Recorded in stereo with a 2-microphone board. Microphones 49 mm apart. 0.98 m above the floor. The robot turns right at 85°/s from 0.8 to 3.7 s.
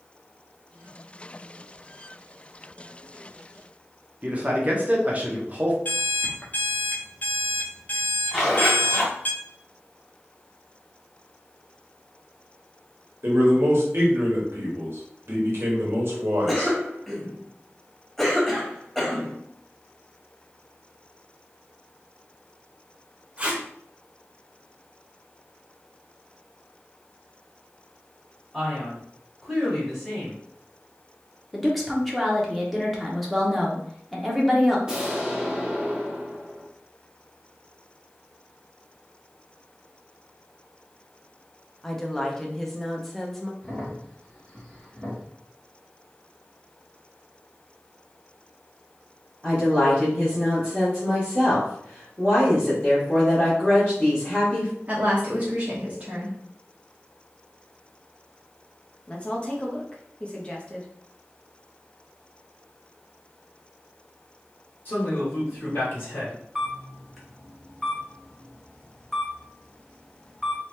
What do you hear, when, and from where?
4.2 s a man speaking: 30° right (ahead or behind), 0.7 m
5.8 s an alarm clock: 35° left (ahead or behind), 0.8 m
8.3 s a zipper: 10° left (ahead or behind), 1.3 m
13.2 s a man speaking: 50° right (ahead or behind), 1.2 m
16.5 s a cough: 5° left (ahead or behind), 1.0 m
23.4 s tape being pulled: 25° right (ahead or behind), 0.7 m
28.5 s a man speaking: 5° left (ahead or behind), 1.6 m
31.5 s a woman speaking: centre (ahead or behind), 0.7 m
34.9 s an explosion: 15° right (ahead or behind), 0.7 m
41.8 s a woman speaking: 5° left (ahead or behind), 0.5 m
43.6 s a crack: 5° left (ahead or behind), 1.4 m
49.4 s a woman speaking: 20° left (ahead or behind), 1.0 m
54.9 s a woman speaking: 25° right (ahead or behind), 1.0 m
59.1 s a woman speaking: 25° left (ahead or behind), 0.6 m
64.8 s a man speaking: 45° left (ahead or behind), 1.2 m
66.5 s a camera shutter: centre (ahead or behind), 0.9 m